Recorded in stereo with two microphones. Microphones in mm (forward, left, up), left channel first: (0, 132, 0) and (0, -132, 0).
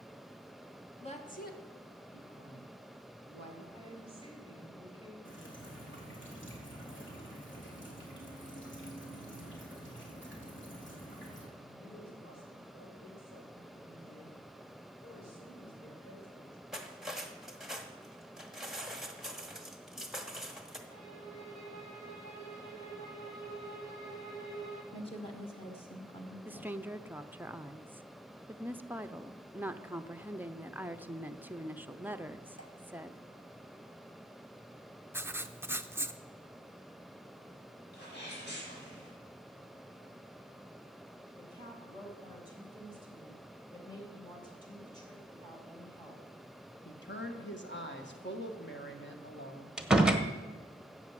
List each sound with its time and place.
1.0 s a woman speaking: 20° left (ahead or behind), 1.7 m; by 3.6 s 85° left, 3 m
3.7 s a woman speaking: 25° left (ahead or behind), 5 m
5.2 s dripping: 50° left (ahead or behind), 3 m
11.6 s a woman speaking: 80° left, 5 m
16.7 s cutlery clinking: centre (ahead or behind), 1.4 m
20.9 s a violin: 45° left (ahead or behind), 3.5 m
24.9 s a woman speaking: 20° left (ahead or behind), 1.4 m
26.4 s a woman speaking: 10° right (ahead or behind), 0.6 m
32.6 s dripping: 75° left (ahead or behind), 1.7 m
35.1 s writing: 10° right (ahead or behind), 0.6 m
37.9 s a sneeze: 45° left (ahead or behind), 8.5 m
41.4 s a woman speaking: 15° left (ahead or behind), 3.5 m
46.9 s a woman speaking: 45° left (ahead or behind), 1.6 m
49.8 s a door slam: 5° right (ahead or behind), 1.1 m